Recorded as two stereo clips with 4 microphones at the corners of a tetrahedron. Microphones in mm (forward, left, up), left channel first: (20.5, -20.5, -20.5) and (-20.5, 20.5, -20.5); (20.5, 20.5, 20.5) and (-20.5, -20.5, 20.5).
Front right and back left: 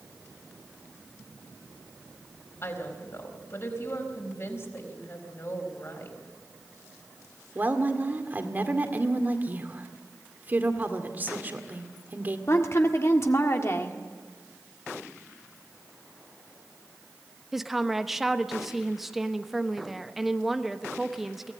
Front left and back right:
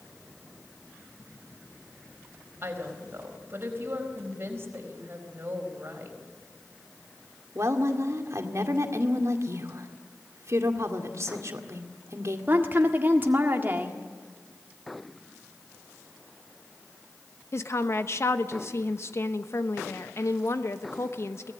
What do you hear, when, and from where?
2.6 s a woman speaking: 85° right, 4.5 m
7.5 s a woman speaking: 165° right, 2 m
12.5 s a woman speaking: 80° right, 1.8 m
17.5 s a woman speaking: 50° left, 1.0 m